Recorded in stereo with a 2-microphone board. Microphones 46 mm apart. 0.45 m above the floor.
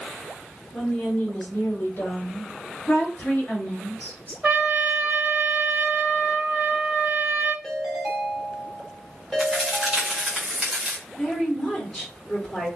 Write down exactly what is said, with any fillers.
When the onion is nearly done, fry three onions. Very much, replied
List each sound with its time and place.
0.7 s a woman speaking: 25° left (ahead or behind), 1.3 m; by 2.5 s 50° left (ahead or behind), 1.1 m
2.9 s a woman speaking: 40° left (ahead or behind), 1.6 m
4.4 s a trumpet: 30° right (ahead or behind), 1.7 m
7.6 s a ringtone: centre (ahead or behind), 1.4 m
9.4 s a crack: 10° right (ahead or behind), 1.1 m
11.1 s a woman speaking: 10° left (ahead or behind), 1.4 m